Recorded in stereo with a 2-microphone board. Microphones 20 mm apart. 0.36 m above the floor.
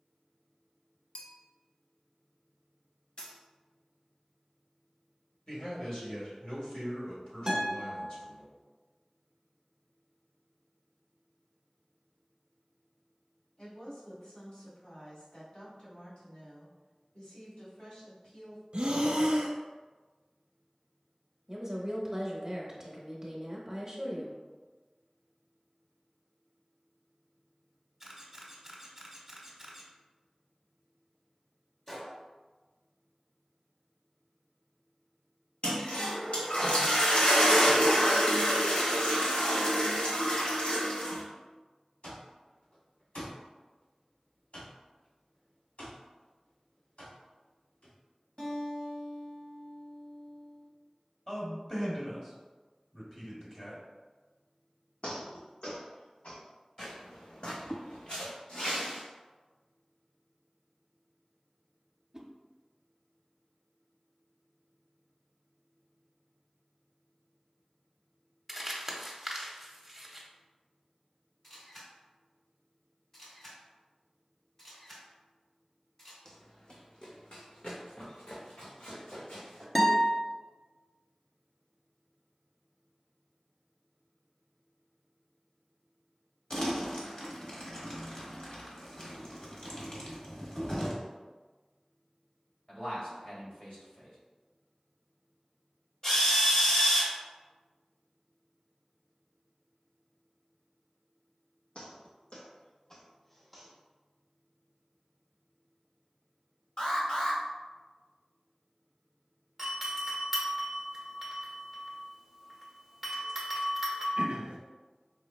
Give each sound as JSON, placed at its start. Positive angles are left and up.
{"t": 1.1, "sound": "a bell", "side_deg": 80, "distance_m": 0.5}
{"t": 3.2, "sound": "a dropped coin", "side_deg": 60, "distance_m": 1.3}
{"t": 5.5, "sound": "a man speaking", "side_deg": 45, "distance_m": 1.6}
{"t": 7.5, "sound": "a guitar", "side_deg": -30, "distance_m": 1.2}
{"t": 13.6, "sound": "a woman speaking", "side_deg": 55, "distance_m": 2.0}
{"t": 18.7, "sound": "breathing", "side_deg": -60, "distance_m": 0.6}
{"t": 21.5, "sound": "a woman speaking", "side_deg": -30, "distance_m": 0.9}
{"t": 28.0, "sound": "a camera shutter", "side_deg": -15, "distance_m": 0.9}
{"t": 31.9, "sound": "a gunshot", "side_deg": 25, "distance_m": 1.0}
{"t": 35.6, "sound": "a toilet flushing", "side_deg": 60, "distance_m": 0.9}
{"t": 42.0, "sound": "an alarm clock", "side_deg": 70, "distance_m": 1.7}
{"t": 48.4, "sound": "a guitar", "side_deg": 45, "distance_m": 1.2}
{"t": 51.3, "sound": "a man speaking", "side_deg": 25, "distance_m": 1.2}
{"t": 55.0, "sound": "footsteps", "side_deg": 60, "distance_m": 1.0}
{"t": 56.8, "sound": "footsteps", "side_deg": 45, "distance_m": 1.0}
{"t": 58.5, "sound": "a whoosh", "side_deg": 75, "distance_m": 1.9}
{"t": 62.1, "sound": "a whoosh", "side_deg": -15, "distance_m": 0.5}
{"t": 68.5, "sound": "crumpling", "side_deg": -10, "distance_m": 0.6}
{"t": 71.4, "sound": "a camera shutter", "side_deg": 20, "distance_m": 1.5}
{"t": 76.2, "sound": "running footsteps", "side_deg": 30, "distance_m": 0.6}
{"t": 79.8, "sound": "a guitar", "side_deg": 0, "distance_m": 0.8}
{"t": 86.5, "sound": "crumpling", "side_deg": 35, "distance_m": 1.2}
{"t": 92.7, "sound": "a man speaking", "side_deg": 45, "distance_m": 2.0}
{"t": 96.0, "sound": "a drill", "side_deg": 30, "distance_m": 0.9}
{"t": 101.8, "sound": "footsteps", "side_deg": 65, "distance_m": 0.8}
{"t": 106.8, "sound": "an alarm", "side_deg": 45, "distance_m": 1.5}
{"t": 109.6, "sound": "a doorbell", "side_deg": 5, "distance_m": 1.2}
{"t": 114.2, "sound": "throat clearing", "side_deg": -75, "distance_m": 0.5}